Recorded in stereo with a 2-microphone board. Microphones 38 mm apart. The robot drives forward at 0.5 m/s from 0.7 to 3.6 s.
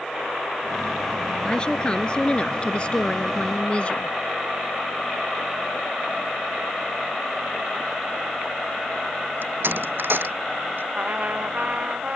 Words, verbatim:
I shall come soon enough to the story of my own misery.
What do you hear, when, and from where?
1.4 s a woman speaking: 25° left (ahead or behind); by 4.1 s 30° left (ahead or behind)
9.4 s a door slam: 70° right (ahead or behind)
10.9 s a trumpet: 45° right (ahead or behind)